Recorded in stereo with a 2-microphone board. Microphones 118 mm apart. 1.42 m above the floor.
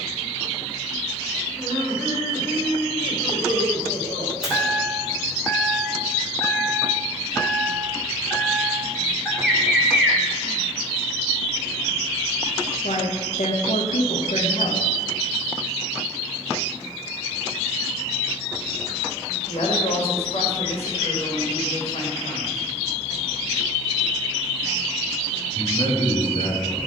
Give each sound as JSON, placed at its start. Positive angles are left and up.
{"t": 1.6, "sound": "laughter", "side_deg": 20, "distance_m": 4.0}
{"t": 4.4, "sound": "a chime", "side_deg": -5, "distance_m": 3.0}
{"t": 9.4, "sound": "a bird", "side_deg": -5, "distance_m": 3.0}
{"t": 12.8, "sound": "a woman speaking", "side_deg": 85, "distance_m": 1.8}
{"t": 19.5, "sound": "a woman speaking", "side_deg": 55, "distance_m": 3.0}
{"t": 25.5, "sound": "a man speaking", "side_deg": 40, "distance_m": 3.0}